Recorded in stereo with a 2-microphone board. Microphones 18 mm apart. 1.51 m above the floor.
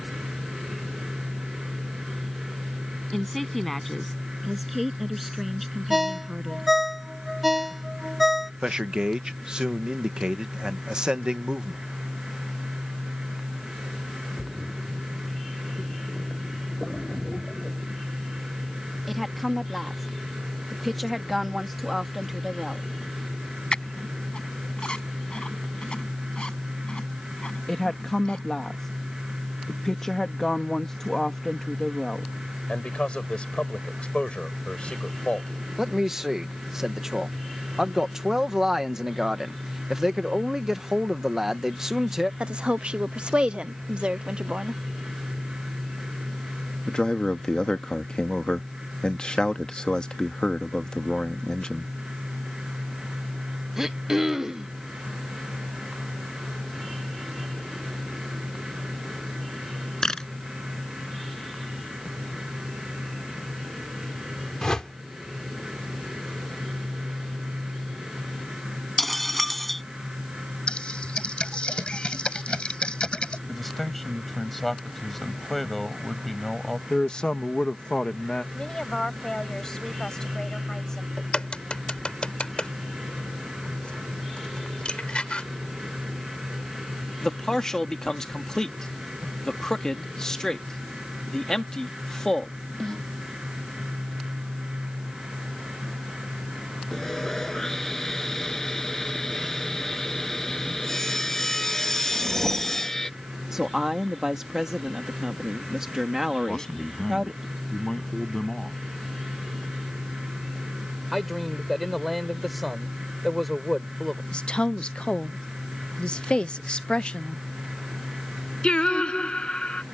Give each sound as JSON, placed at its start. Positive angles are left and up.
{"t": 3.1, "sound": "a woman speaking", "side_deg": 10}
{"t": 4.4, "sound": "a woman speaking", "side_deg": -5}
{"t": 5.9, "sound": "a ringtone", "side_deg": -15}
{"t": 8.6, "sound": "a man speaking", "side_deg": -55}
{"t": 14.4, "sound": "a splash", "side_deg": 45}
{"t": 19.1, "sound": "a woman speaking", "side_deg": -5}
{"t": 23.7, "sound": "a squeak", "side_deg": 60}
{"t": 27.7, "sound": "a woman speaking", "side_deg": 25}
{"t": 32.7, "sound": "a man speaking", "side_deg": 80}
{"t": 35.8, "sound": "a man speaking", "side_deg": -30}
{"t": 42.4, "sound": "a woman speaking", "side_deg": -65}
{"t": 46.9, "sound": "a man speaking", "side_deg": 50}
{"t": 53.8, "sound": "throat clearing", "side_deg": -25}
{"t": 60.0, "sound": "a camera shutter", "side_deg": 35}
{"t": 64.6, "sound": "a whoosh", "side_deg": 40}
{"t": 69.0, "sound": "breaking glass", "side_deg": 10}
{"t": 70.7, "sound": "typing on a keyboard", "side_deg": 70}
{"t": 73.5, "sound": "a man speaking", "side_deg": 10}
{"t": 76.9, "sound": "a man speaking", "side_deg": 60}
{"t": 78.5, "sound": "a woman speaking", "side_deg": 30}
{"t": 81.2, "sound": "a crack", "side_deg": 65}
{"t": 87.2, "sound": "a man speaking", "side_deg": 30}
{"t": 92.8, "sound": "a snare drum", "side_deg": 30}
{"t": 96.9, "sound": "sawing", "side_deg": 25}
{"t": 102.1, "sound": "a whoosh", "side_deg": 25}
{"t": 103.5, "sound": "a woman speaking", "side_deg": -30}
{"t": 106.5, "sound": "a man speaking", "side_deg": 35}
{"t": 111.1, "sound": "a man speaking", "side_deg": -5}
{"t": 114.3, "sound": "a woman speaking", "side_deg": 75}
{"t": 118.6, "sound": "singing", "side_deg": 65}